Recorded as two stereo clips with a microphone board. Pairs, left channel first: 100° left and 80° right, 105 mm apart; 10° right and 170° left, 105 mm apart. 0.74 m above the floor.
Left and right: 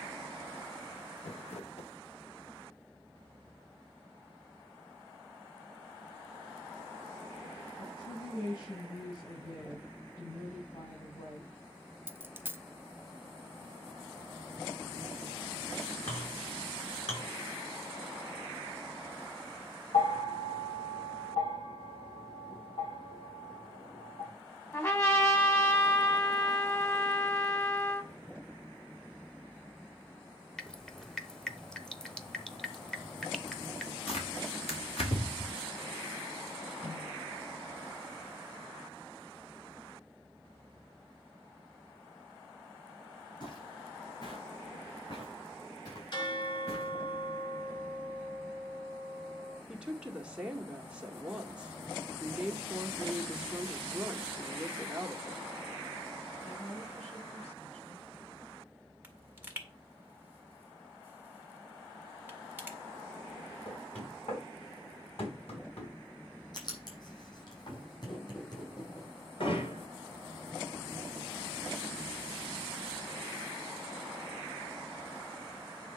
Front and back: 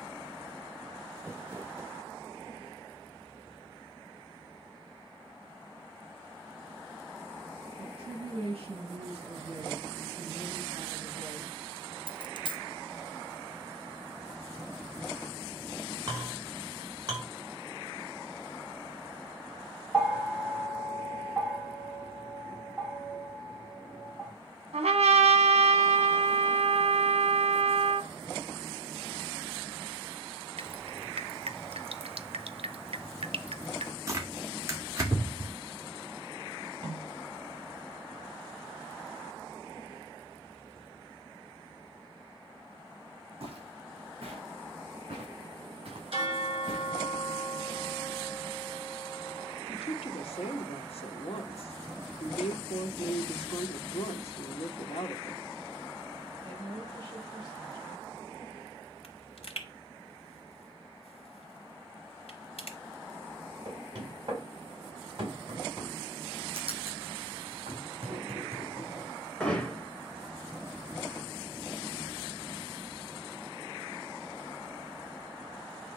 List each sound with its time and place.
1.2 s crumpling: 105° left, 1.0 m
7.8 s a woman speaking: 140° left, 5 m
12.1 s a dropped coin: 150° right, 0.7 m
16.1 s a clink: 120° left, 6 m
19.9 s a bell: 90° left, 2.5 m
24.7 s a trumpet: 160° left, 1.4 m
30.6 s dripping: 175° right, 0.7 m
34.1 s tearing paper: 110° left, 2.5 m
36.8 s a snare drum: 120° left, 6 m
43.4 s footsteps: 145° left, 7 m; by 46.9 s 130° left, 5 m
46.1 s a bell: 140° left, 7 m
49.7 s a woman speaking: straight ahead, 1.7 m
56.4 s a woman speaking: 125° left, 4 m
59.0 s a pop: 10° right, 1.7 m
63.6 s knocking: 125° left, 4.5 m
66.5 s writing: 145° left, 5.5 m
69.4 s hammering: 70° left, 2.5 m